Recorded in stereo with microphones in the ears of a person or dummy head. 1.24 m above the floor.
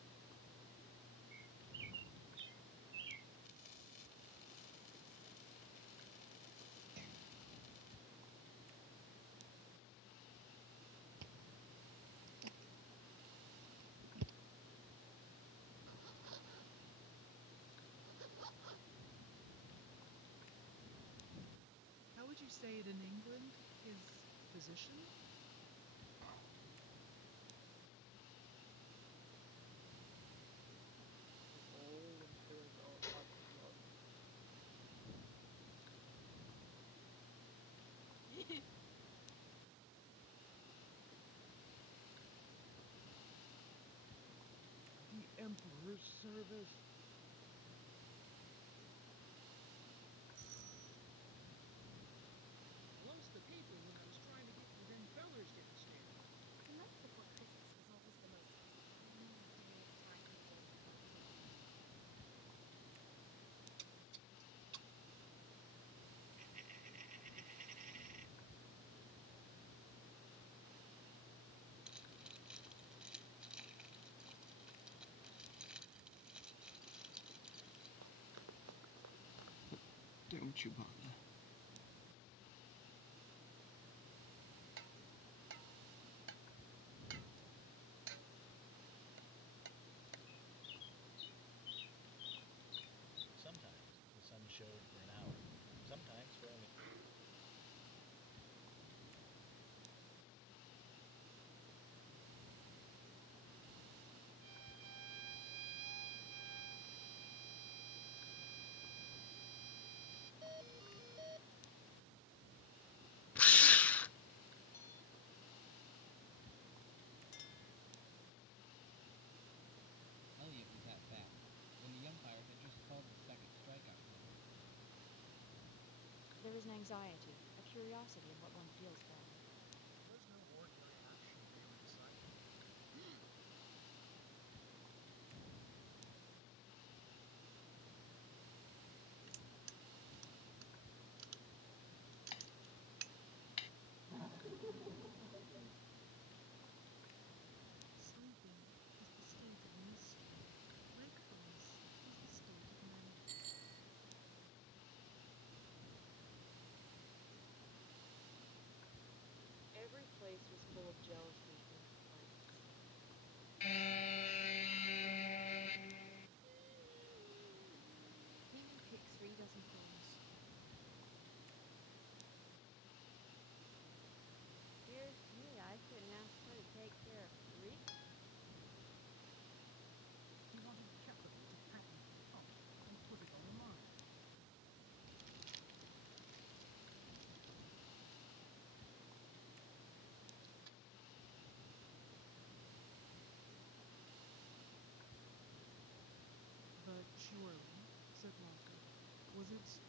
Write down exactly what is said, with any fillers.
How would you say it in England, his position? All insurers are private owned. The Emperor's service. I lost the paper when I was trying to get to them fellers downstairs. The night before Christmas is always the most exciting, mysterious time in the Joseph Marks living room. Don't you bother. Sometimes the sun showed for an hour, sometimes for only... Elliot was at bat, and the umpire had just called the second strike on him. There is an anxiety, a curiosity in what one feels for him. It was no ordinary action they were deciding. Sleeping is the state of mystery. Wakefulness is the state of manifestation. Every place was full of jealousy and complaints. Name and pick three dozen prawns. Appears to me I shouldn't ask her to take care of three. He wanted capital to patent the pump and put it on the market. But surely, said Moffatt, was it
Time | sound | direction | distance
1.3 | a bird | 60° right (ahead or behind) | ?
3.5 | frying | 45° left (ahead or behind) | ?
7.0 | a clunk | 50° right (ahead or behind) | ?
11.2 | chewing | 85° right | ?
15.9 | a zipper | 70° right (ahead or behind) | ?
22.2 | a woman speaking | 55° right (ahead or behind) | ?
26.2 | knocking | 65° right (ahead or behind) | ?
31.5 | a woman speaking | 25° right (ahead or behind) | ?
33.0 | a gunshot | 20° left (ahead or behind) | ?
38.2 | a giggle | 20° left (ahead or behind) | ?
45.0 | a woman speaking | 10° right (ahead or behind) | ?
50.4 | a doorbell | 80° right | ?
53.0 | a woman speaking | 60° right (ahead or behind) | ?
56.7 | a woman speaking | 45° right (ahead or behind) | ?
63.6 | a splash | 65° right (ahead or behind) | ?
66.4 | a dropped coin | 40° right (ahead or behind) | ?
71.9 | keys jangling | 5° right (ahead or behind) | ?
78.0 | running footsteps | 85° right | ?
79.7 | a man speaking | 40° left (ahead or behind) | ?
84.8 | tapping | 65° right (ahead or behind) | ?
90.3 | a bird | 60° left (ahead or behind) | ?
93.4 | a man speaking | 5° right (ahead or behind) | ?
96.8 | a clunk | 65° right (ahead or behind) | ?
104.4 | a violin | 75° right (ahead or behind) | ?
110.4 | a doorbell | 20° right (ahead or behind) | ?
113.3 | a drill | 15° left (ahead or behind) | ?
114.7 | a bell | 15° left (ahead or behind) | ?
117.3 | a clink | 60° left (ahead or behind) | ?
120.4 | a man speaking | 40° right (ahead or behind) | ?
126.4 | a woman speaking | 30° left (ahead or behind) | ?
130.0 | a man speaking | 65° right (ahead or behind) | ?
132.9 | a gasp | 65° right (ahead or behind) | ?
139.3 | crushing | 80° right | ?
142.3 | a clap | 35° left (ahead or behind) | ?
144.1 | laughter | 10° right (ahead or behind) | ?
148.0 | a woman speaking | 70° right (ahead or behind) | ?
153.3 | a bicycle bell | 40° right (ahead or behind) | ?
159.7 | a woman speaking | 5° right (ahead or behind) | ?
163.6 | a car horn | 40° left (ahead or behind) | ?
166.4 | singing | 40° right (ahead or behind) | ?
168.5 | a woman speaking | 55° right (ahead or behind) | ?
174.9 | a woman speaking | 10° right (ahead or behind) | ?
177.9 | a guitar | 70° left (ahead or behind) | ?
180.5 | a man speaking | 65° right (ahead or behind) | ?
185.1 | crumpling | 45° right (ahead or behind) | ?
190.7 | a microwave | 80° right | ?
196.8 | a woman speaking | 65° right (ahead or behind) | ?